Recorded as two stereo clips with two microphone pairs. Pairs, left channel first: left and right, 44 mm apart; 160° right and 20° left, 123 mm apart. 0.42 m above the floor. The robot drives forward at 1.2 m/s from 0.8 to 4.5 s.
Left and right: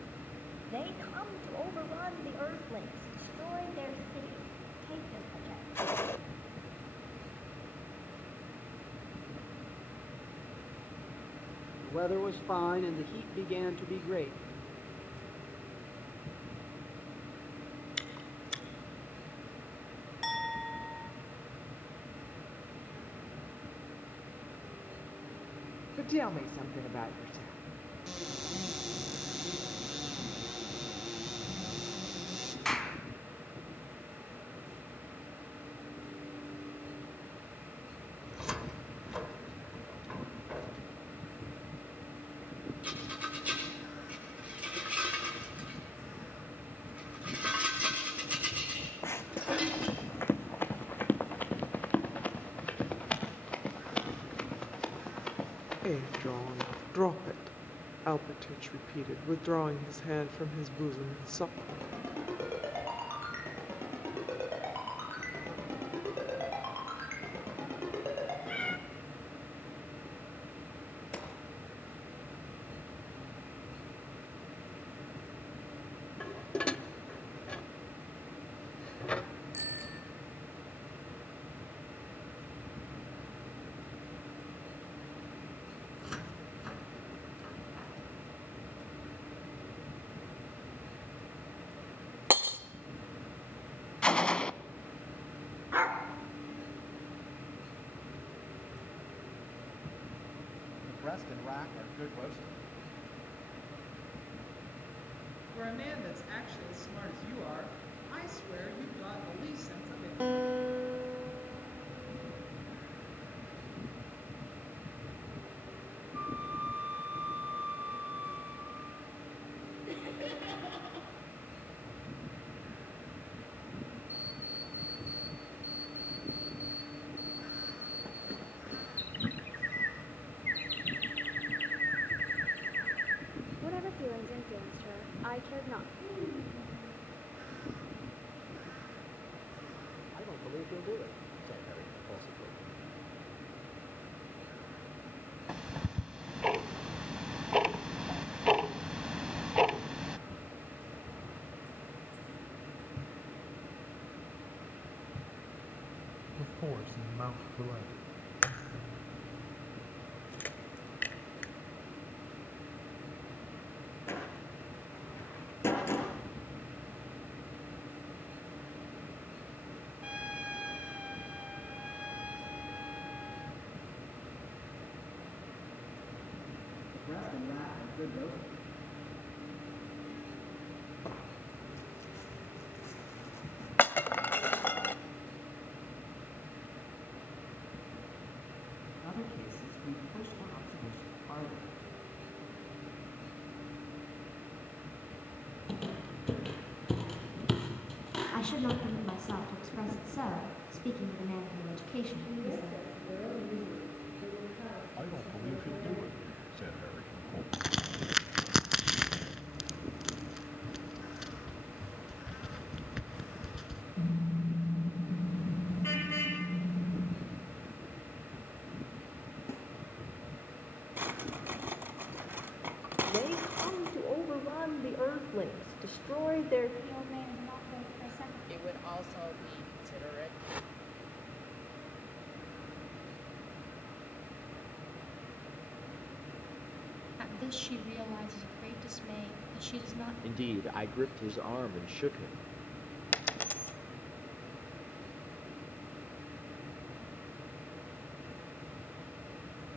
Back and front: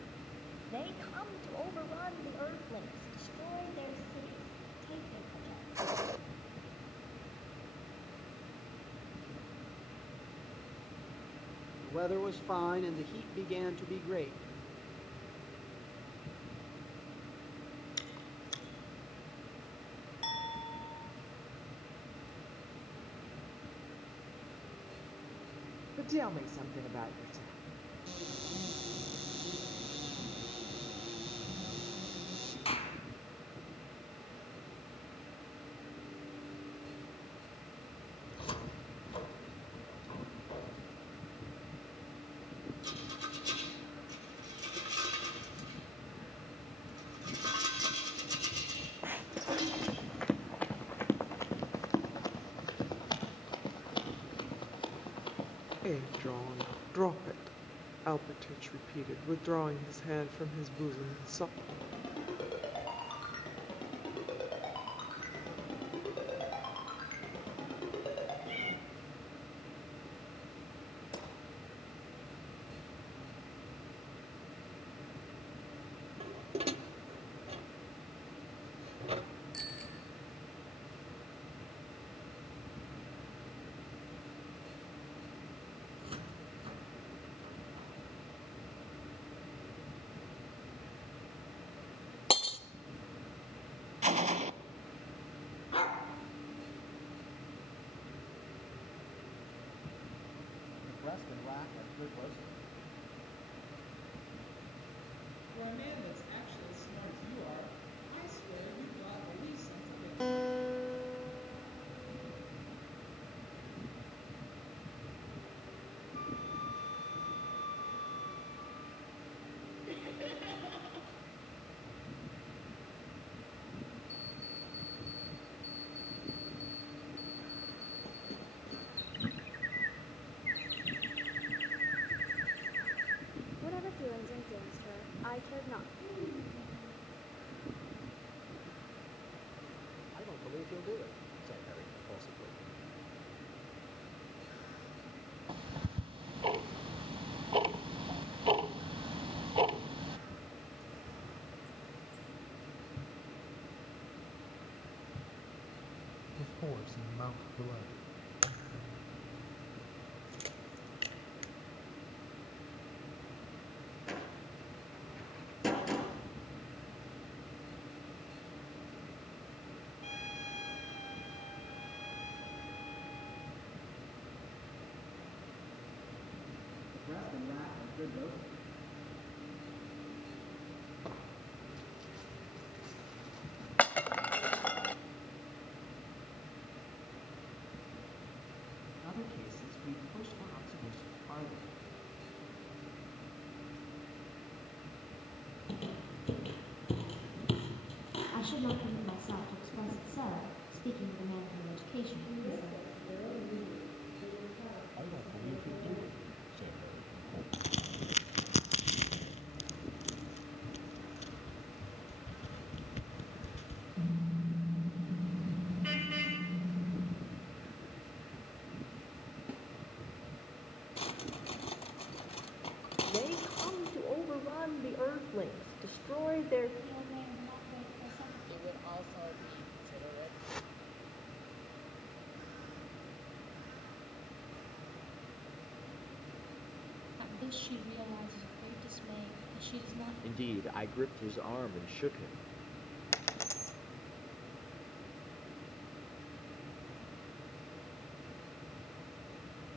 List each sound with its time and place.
0.7 s a woman speaking: 50° right, 2.5 m; by 5.7 s 150° right, 3.5 m
5.8 s a gunshot: 80° left, 0.7 m
11.8 s a man speaking: 115° left, 1.0 m
18.0 s chewing: 155° left, 2 m
20.2 s a clink: straight behind, 1.7 m
26.0 s a woman speaking: 65° left, 1.0 m
28.1 s a cupboard door: 15° right, 6 m
32.6 s a clap: 170° left, 3.5 m
38.2 s a cupboard door: 165° right, 2.0 m
42.8 s a rattle: 35° right, 6 m
49.0 s running footsteps: 95° left, 1.5 m; by 56.8 s 165° left, 5 m
55.8 s a woman speaking: 120° left, 0.9 m
61.6 s a ringtone: 110° right, 9 m
68.5 s a cat meowing: 25° left, 1.7 m
71.1 s a gunshot: 150° left, 4 m
76.2 s dishes clattering: 30° left, 1.4 m
79.5 s a bicycle bell: 75° right, 6.5 m
85.9 s a cupboard door: 10° right, 2 m
92.3 s breaking glass: 125° right, 1.4 m
94.0 s a gunshot: 25° left, 0.8 m
95.7 s a dog barking: 125° right, 3 m
100.9 s a man speaking: 165° left, 2 m
105.5 s a woman speaking: 170° right, 6 m
110.2 s a guitar: 75° right, 1.1 m
116.1 s a flute: 145° right, 2.5 m
119.9 s laughter: 55° right, 7.5 m
124.1 s an alarm clock: 135° right, 3 m
129.0 s a bird: 130° left, 0.9 m
133.6 s a woman speaking: 100° right, 1.3 m
136.0 s a child speaking: 175° left, 7.5 m
140.1 s a man speaking: 120° left, 1.8 m
145.5 s ticking: 20° right, 0.8 m
150.3 s a bird: 40° right, 7.5 m
153.0 s a thud: 80° right, 0.6 m
156.4 s a man speaking: 115° right, 1.5 m
158.4 s a crack: 50° left, 1.0 m
164.1 s a door slam: 115° left, 7.5 m
170.0 s a trumpet: 155° right, 3.5 m
176.9 s a man speaking: 90° left, 7 m
181.1 s tearing paper: 105° left, 6.5 m
183.8 s breaking glass: 125° left, 0.9 m
188.9 s a man speaking: 120° left, 4.5 m
195.7 s a squeak: 170° left, 6 m
198.3 s a woman speaking: 160° left, 4.5 m
202.3 s a woman speaking: straight behind, 7 m
205.0 s a man speaking: 25° left, 2.5 m
207.5 s a crack: 170° right, 1.0 m
214.0 s a car horn: 105° left, 8.5 m
219.5 s a snare drum: 100° left, 3 m
221.0 s a drawer: 130° right, 1.0 m
223.1 s a woman speaking: 130° left, 1.5 m
226.8 s a woman speaking: 15° left, 3 m
228.5 s a woman speaking: 10° right, 1.6 m
230.4 s a whoosh: 75° right, 0.9 m
237.2 s a woman speaking: 15° right, 3 m
240.2 s a man speaking: 90° right, 0.8 m
243.1 s a dropped coin: 135° left, 0.8 m